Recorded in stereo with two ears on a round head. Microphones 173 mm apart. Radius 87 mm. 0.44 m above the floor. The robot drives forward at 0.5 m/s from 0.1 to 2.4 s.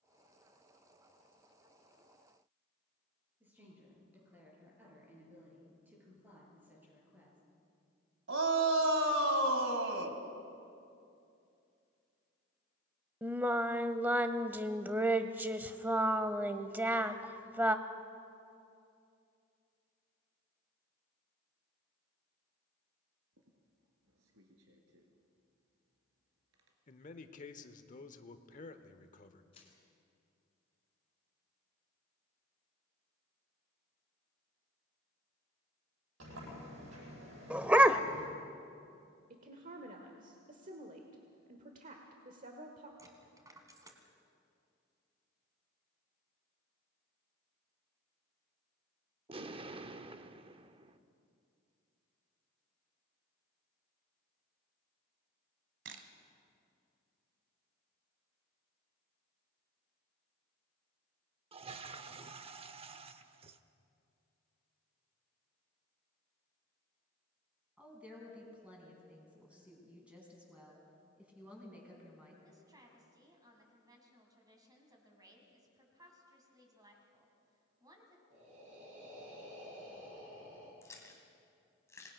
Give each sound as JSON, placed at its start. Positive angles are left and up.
{"t": 3.4, "sound": "a woman speaking", "side_deg": -10, "distance_m": 7.5}
{"t": 8.3, "sound": "a shout", "side_deg": -70, "distance_m": 2.5}
{"t": 13.2, "sound": "singing", "side_deg": -10, "distance_m": 0.6}
{"t": 23.3, "sound": "a squeak", "side_deg": -80, "distance_m": 3.0}
{"t": 26.9, "sound": "a man speaking", "side_deg": 40, "distance_m": 1.1}
{"t": 29.5, "sound": "crushing", "side_deg": 30, "distance_m": 3.0}
{"t": 36.2, "sound": "a sliding door", "side_deg": -60, "distance_m": 9.5}
{"t": 37.5, "sound": "a dog barking", "side_deg": -5, "distance_m": 0.6}
{"t": 39.3, "sound": "a woman speaking", "side_deg": -45, "distance_m": 1.4}
{"t": 43.0, "sound": "a dropped coin", "side_deg": -20, "distance_m": 1.9}
{"t": 49.3, "sound": "an explosion", "side_deg": -30, "distance_m": 0.7}
{"t": 55.9, "sound": "a camera shutter", "side_deg": -65, "distance_m": 1.6}
{"t": 61.5, "sound": "a toilet flushing", "side_deg": -30, "distance_m": 0.8}
{"t": 67.8, "sound": "a woman speaking", "side_deg": -5, "distance_m": 4.5}
{"t": 72.4, "sound": "a woman speaking", "side_deg": -20, "distance_m": 3.5}
{"t": 78.3, "sound": "breathing", "side_deg": -70, "distance_m": 6.5}
{"t": 80.8, "sound": "chewing", "side_deg": 15, "distance_m": 3.0}